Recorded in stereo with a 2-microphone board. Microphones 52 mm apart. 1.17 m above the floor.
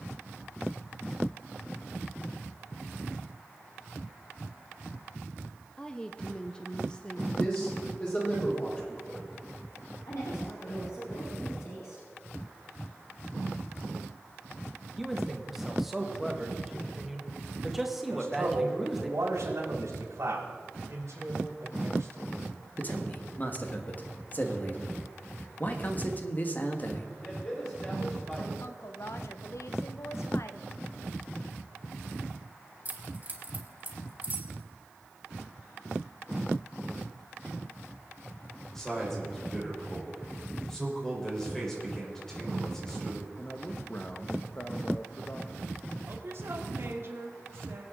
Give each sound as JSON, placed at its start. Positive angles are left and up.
{"t": 5.8, "sound": "a woman speaking", "side_deg": 20, "distance_m": 0.7}
{"t": 7.4, "sound": "a man speaking", "side_deg": 40, "distance_m": 3.5}
{"t": 10.1, "sound": "a woman speaking", "side_deg": 70, "distance_m": 3.0}
{"t": 15.0, "sound": "a man speaking", "side_deg": -5, "distance_m": 1.6}
{"t": 18.1, "sound": "a man speaking", "side_deg": -70, "distance_m": 5.0}
{"t": 20.8, "sound": "a man speaking", "side_deg": -65, "distance_m": 5.0}
{"t": 22.8, "sound": "a man speaking", "side_deg": 35, "distance_m": 1.5}
{"t": 27.2, "sound": "a man speaking", "side_deg": 45, "distance_m": 3.0}
{"t": 28.6, "sound": "a woman speaking", "side_deg": 65, "distance_m": 0.9}
{"t": 32.9, "sound": "keys jangling", "side_deg": -35, "distance_m": 1.9}
{"t": 38.7, "sound": "a man speaking", "side_deg": 10, "distance_m": 4.0}
{"t": 43.4, "sound": "a man speaking", "side_deg": 35, "distance_m": 0.9}
{"t": 46.1, "sound": "a woman speaking", "side_deg": -55, "distance_m": 2.5}